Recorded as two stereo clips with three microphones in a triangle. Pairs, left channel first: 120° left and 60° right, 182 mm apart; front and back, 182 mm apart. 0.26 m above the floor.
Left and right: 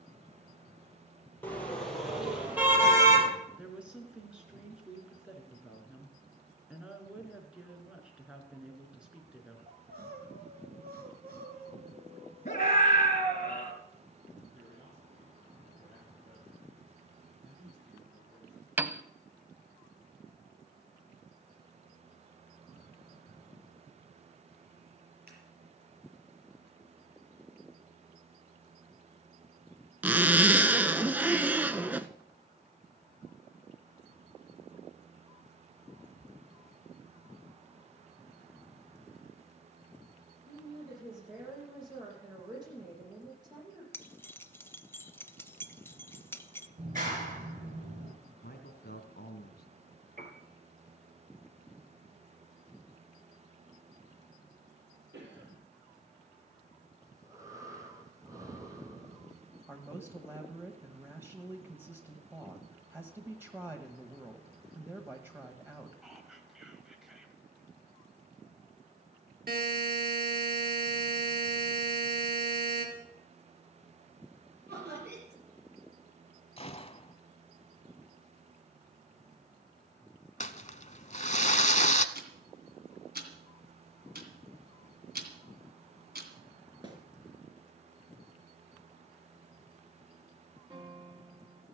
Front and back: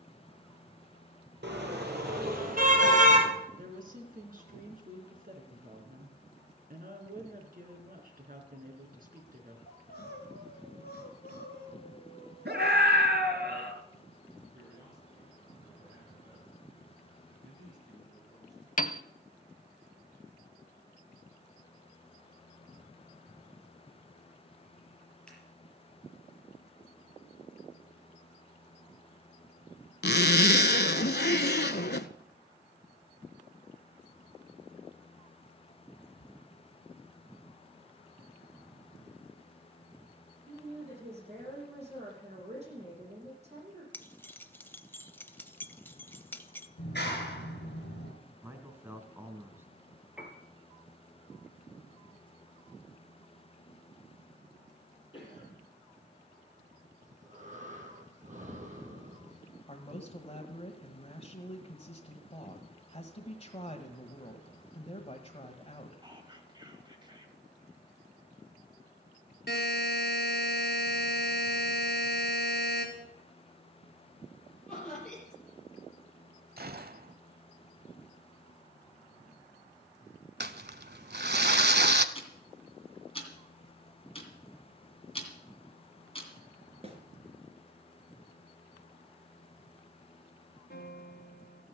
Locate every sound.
1.4 s a car horn: 160° right, 3.5 m; by 3.3 s 130° right, 4 m
3.6 s a woman speaking: 145° right, 4 m
9.7 s crying: 30° right, 3 m
12.4 s a scream: 165° left, 3.5 m
14.5 s a man speaking: 115° right, 10 m
18.8 s a piano: 20° left, 0.7 m
25.3 s scissors: 85° right, 6.5 m
30.0 s a zipper: 20° left, 0.7 m
36.0 s whispering: 15° right, 4 m
40.5 s a woman speaking: 125° right, 9 m
43.9 s keys jangling: 60° left, 0.7 m
46.8 s a clap: 20° right, 4.5 m
48.4 s a man speaking: 105° left, 2 m
50.2 s a piano: 95° right, 2 m
55.1 s a cough: 60° right, 7 m
57.0 s breathing: 130° right, 2.5 m
59.7 s a man speaking: 5° left, 1.4 m
66.0 s whispering: 145° right, 1.6 m
69.5 s a buzzer: 25° right, 4.5 m
74.7 s laughter: 85° right, 5.5 m
76.6 s a gunshot: 170° left, 0.7 m
80.4 s crumpling: 165° left, 0.7 m
82.2 s ticking: 55° right, 2.5 m
86.8 s a snare drum: 125° right, 3 m
90.7 s a piano: straight ahead, 1.6 m